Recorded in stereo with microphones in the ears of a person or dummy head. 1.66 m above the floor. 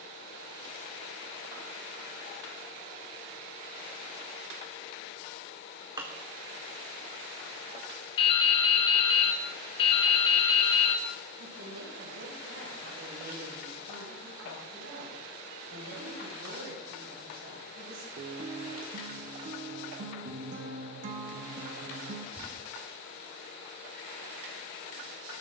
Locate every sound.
6.0 s dishes clattering: 20° right (ahead or behind), 1.8 m
8.2 s dripping: 30° left (ahead or behind), 1.4 m
11.4 s a woman speaking: 85° right, 7 m
18.2 s a guitar: 40° right (ahead or behind), 0.9 m
22.4 s a squeak: 35° right (ahead or behind), 2 m